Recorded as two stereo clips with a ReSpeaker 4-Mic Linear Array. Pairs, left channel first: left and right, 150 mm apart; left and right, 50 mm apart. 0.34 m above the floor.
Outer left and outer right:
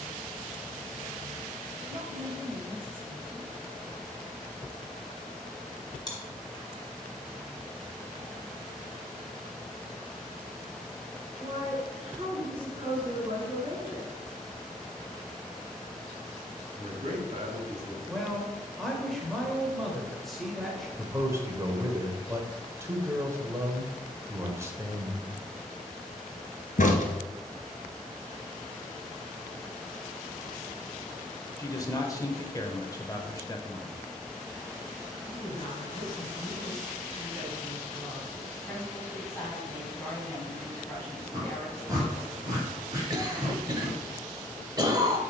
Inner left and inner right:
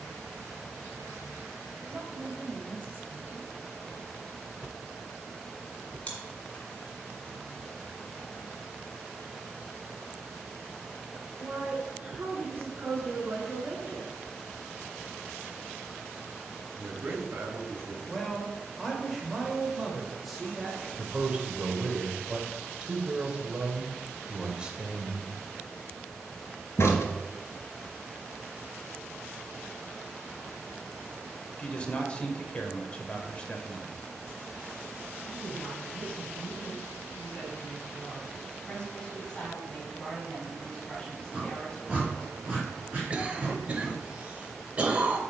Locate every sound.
1.8 s a woman speaking: 40° right (ahead or behind), 1.7 m
6.1 s chewing: 30° left (ahead or behind), 2.0 m
11.4 s a woman speaking: 40° right (ahead or behind), 2.5 m
16.8 s a man speaking: 50° right (ahead or behind), 1.4 m
18.1 s a man speaking: centre (ahead or behind), 1.5 m
21.0 s a man speaking: 20° right (ahead or behind), 0.9 m
26.8 s a crack: 65° left (ahead or behind), 1.1 m
31.6 s a man speaking: 25° left (ahead or behind), 0.9 m
35.3 s a woman speaking: 30° left (ahead or behind), 2 m
38.5 s a woman speaking: 10° left (ahead or behind), 3 m
41.3 s a whoosh: 25° right (ahead or behind), 2.5 m
43.1 s a cough: 30° right (ahead or behind), 1.0 m